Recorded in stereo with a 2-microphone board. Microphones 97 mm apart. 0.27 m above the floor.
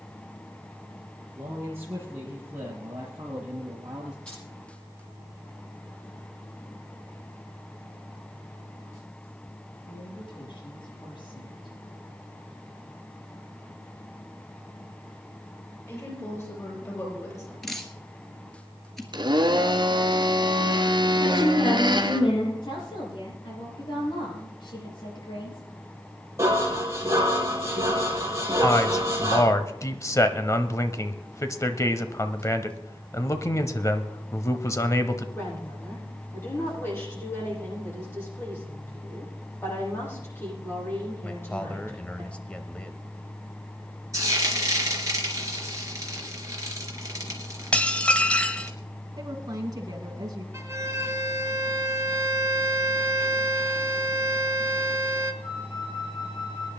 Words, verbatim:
Long and swiftly he fled, while I followed him in the wildest... My invitations are sent. Adrian Bowles of Oboist. Tell Sylvia I won't be gone long, she had said to Briggs. Eyes, large, deep-set, and unblinking, fixed their gaze upon the bandit, and looking into them, Mavuk was unable to... Grandmother, I do not wish to do anything that is displeasing to you, but I must keep Maureen here. My father and Ernest yet live. They were playing together as usual.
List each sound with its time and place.
1.4 s a man speaking: 25° right (ahead or behind), 5 m; by 4.2 s 10° right (ahead or behind), 5.5 m
4.2 s keys jangling: 10° left (ahead or behind), 8 m
9.9 s a woman speaking: 60° left (ahead or behind), 7.5 m
15.9 s a woman speaking: 30° left (ahead or behind), 7.5 m
17.6 s dripping: 5° left (ahead or behind), 1.7 m
19.1 s a blender: 50° right (ahead or behind), 1.1 m
21.2 s a woman speaking: 60° left (ahead or behind), 7.5 m
22.6 s a woman speaking: 55° left (ahead or behind), 6.5 m
26.4 s dishes clattering: 30° right (ahead or behind), 5 m
28.6 s a man speaking: 35° left (ahead or behind), 1.0 m
35.4 s a woman speaking: 25° left (ahead or behind), 9 m
41.2 s a man speaking: 15° left (ahead or behind), 0.9 m
44.1 s frying: 35° right (ahead or behind), 3 m
47.7 s dishes clattering: 15° left (ahead or behind), 0.6 m
49.2 s a woman speaking: 40° right (ahead or behind), 2.5 m
50.5 s a violin: 30° right (ahead or behind), 1.3 m
55.4 s a flute: 65° left (ahead or behind), 9.5 m